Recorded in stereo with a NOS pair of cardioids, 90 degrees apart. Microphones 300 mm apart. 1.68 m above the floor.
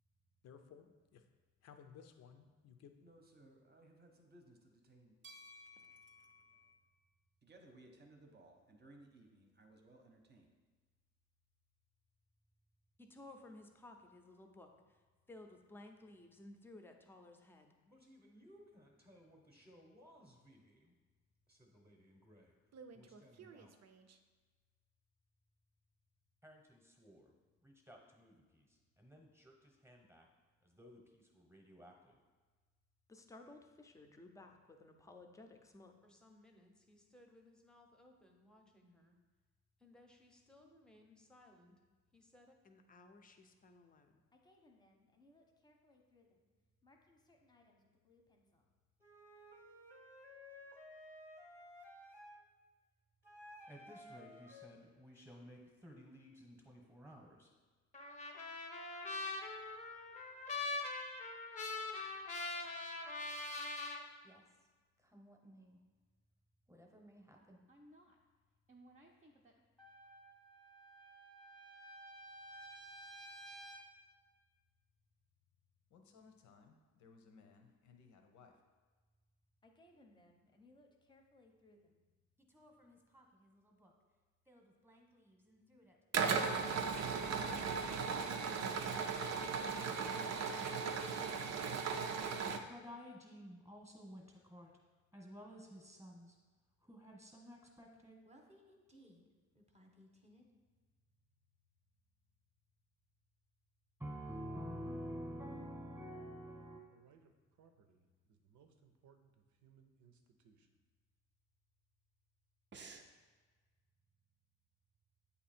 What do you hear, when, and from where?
0.4 s a man speaking: 55° left, 0.6 m
3.0 s a man speaking: 30° right, 0.9 m
5.2 s a bell: 40° right, 0.6 m
7.4 s a man speaking: 35° right, 0.9 m
13.0 s a woman speaking: 5° left, 0.6 m
17.9 s a man speaking: 15° right, 0.9 m
22.7 s a woman speaking: 55° right, 0.6 m
26.4 s a man speaking: 10° right, 1.0 m
33.1 s a woman speaking: 10° left, 0.6 m
36.0 s a woman speaking: 5° left, 0.8 m
42.6 s a woman speaking: 30° left, 0.6 m
44.3 s a woman speaking: 15° left, 0.9 m
49.0 s a flute: 5° right, 1.0 m
53.7 s a man speaking: 10° right, 1.1 m
57.9 s a trumpet: 25° left, 0.7 m
64.2 s a woman speaking: 10° right, 1.0 m
67.7 s a woman speaking: 25° right, 0.6 m
69.8 s a trumpet: straight ahead, 1.0 m
75.9 s a man speaking: 70° left, 0.9 m
79.6 s a woman speaking: 15° left, 0.8 m
82.4 s a woman speaking: 5° right, 1.1 m
86.1 s a drill: 60° right, 0.5 m
92.7 s a woman speaking: 10° right, 1.1 m
98.2 s a woman speaking: 20° right, 1.0 m
104.0 s a piano: 10° right, 1.2 m
106.9 s a man speaking: 70° right, 0.7 m
112.7 s breathing: 40° right, 0.5 m